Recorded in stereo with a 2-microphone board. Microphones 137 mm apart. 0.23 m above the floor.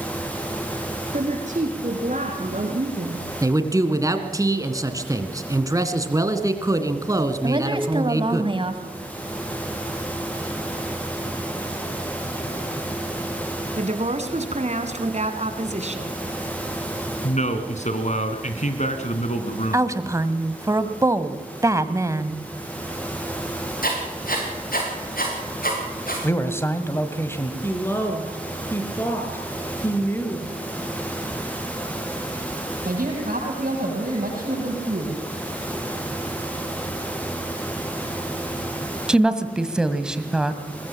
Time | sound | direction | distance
1.1 | a woman speaking | 55° right (ahead or behind) | 3 m
3.4 | a man speaking | 25° right (ahead or behind) | 1.9 m
7.4 | a woman speaking | 35° right (ahead or behind) | 1.6 m
13.8 | a woman speaking | 50° right (ahead or behind) | 2 m
17.2 | a man speaking | 55° left (ahead or behind) | 2.5 m
19.7 | a woman speaking | 20° right (ahead or behind) | 1.1 m
23.8 | writing | 75° left (ahead or behind) | 7.5 m
26.2 | a man speaking | 15° left (ahead or behind) | 1.5 m
27.6 | a woman speaking | 15° left (ahead or behind) | 3 m
32.9 | a woman speaking | 75° right (ahead or behind) | 8.5 m
39.1 | a woman speaking | 5° right (ahead or behind) | 1.4 m